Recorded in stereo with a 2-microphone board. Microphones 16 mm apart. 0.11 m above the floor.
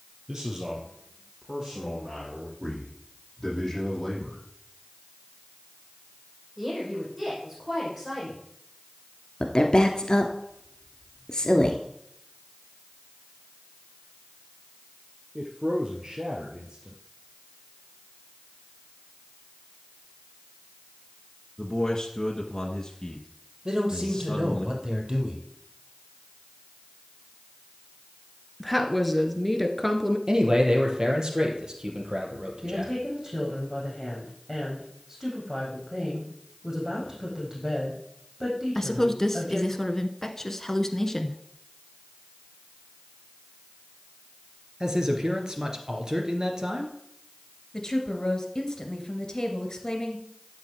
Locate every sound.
0.3 s a man speaking: 35° right (ahead or behind), 2.0 m; by 2.5 s 20° right (ahead or behind), 4.5 m
2.6 s a man speaking: 10° left (ahead or behind), 5.5 m
6.6 s a woman speaking: 15° right (ahead or behind), 5.5 m
9.4 s a woman speaking: 50° left (ahead or behind), 1.6 m
15.3 s a man speaking: 40° right (ahead or behind), 1.8 m
21.6 s a man speaking: 25° left (ahead or behind), 1.6 m
23.6 s a man speaking: 40° right (ahead or behind), 3.5 m
28.6 s a woman speaking: 5° right (ahead or behind), 1.5 m
30.3 s a man speaking: 50° right (ahead or behind), 2.5 m
32.6 s a woman speaking: 20° right (ahead or behind), 5.5 m
38.8 s a woman speaking: 20° left (ahead or behind), 1.1 m
44.8 s a man speaking: 45° right (ahead or behind), 2.5 m
47.7 s a woman speaking: 40° left (ahead or behind), 2 m